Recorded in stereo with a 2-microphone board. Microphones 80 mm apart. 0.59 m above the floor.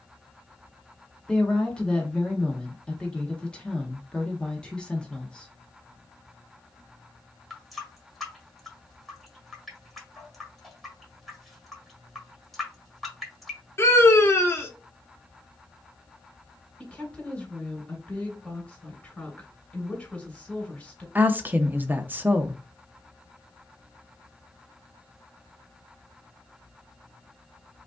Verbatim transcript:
They arrived that very moment at the gate of the town, guarded by two sentinels. He kept in his room a big box-like trunk, in which was a silver stick. Ask him, is that so?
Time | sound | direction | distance
1.3 | a woman speaking | 10° left (ahead or behind) | 0.7 m
7.5 | a running tap | centre (ahead or behind) | 1.5 m
13.8 | a scream | 30° left (ahead or behind) | 1.1 m
16.8 | a woman speaking | 15° left (ahead or behind) | 2.5 m
21.1 | a woman speaking | 25° right (ahead or behind) | 0.6 m